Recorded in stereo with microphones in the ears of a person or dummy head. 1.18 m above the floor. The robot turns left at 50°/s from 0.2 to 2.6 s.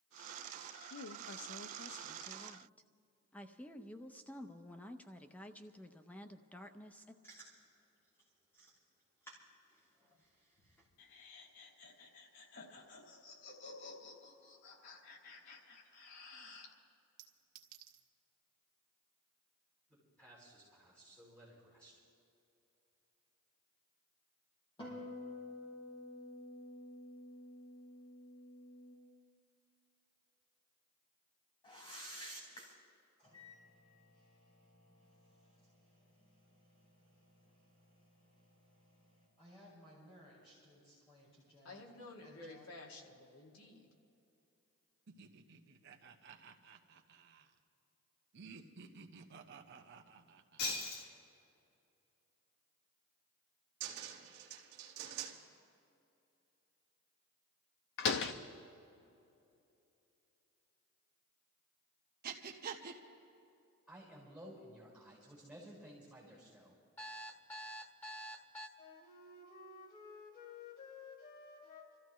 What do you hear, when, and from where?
0.9 s a woman speaking: 95° left, 0.8 m; by 7.1 s 10° left, 0.8 m
7.2 s chewing: 15° left (ahead or behind), 3 m
11.0 s laughter: 65° left (ahead or behind), 3.5 m
17.2 s a clink: 50° right (ahead or behind), 1.2 m
19.9 s a man speaking: 5° left (ahead or behind), 7 m
24.8 s a guitar: 30° left (ahead or behind), 7 m
31.6 s a whoosh: 25° left (ahead or behind), 3 m
33.2 s a microwave: 30° left (ahead or behind), 5.5 m
39.4 s a woman speaking: 30° left (ahead or behind), 6.5 m
41.6 s a woman speaking: 85° left, 2.5 m
45.1 s laughter: 60° right (ahead or behind), 1.1 m
50.6 s breaking glass: 60° left (ahead or behind), 3 m
53.8 s a cupboard door: 60° right (ahead or behind), 1.5 m
58.0 s a door slam: 60° left (ahead or behind), 0.7 m
62.2 s breathing: 55° right (ahead or behind), 1.0 m
63.9 s a man speaking: 5° right (ahead or behind), 4.5 m
67.0 s an alarm clock: 10° left (ahead or behind), 1.3 m
68.8 s a flute: 50° left (ahead or behind), 2.5 m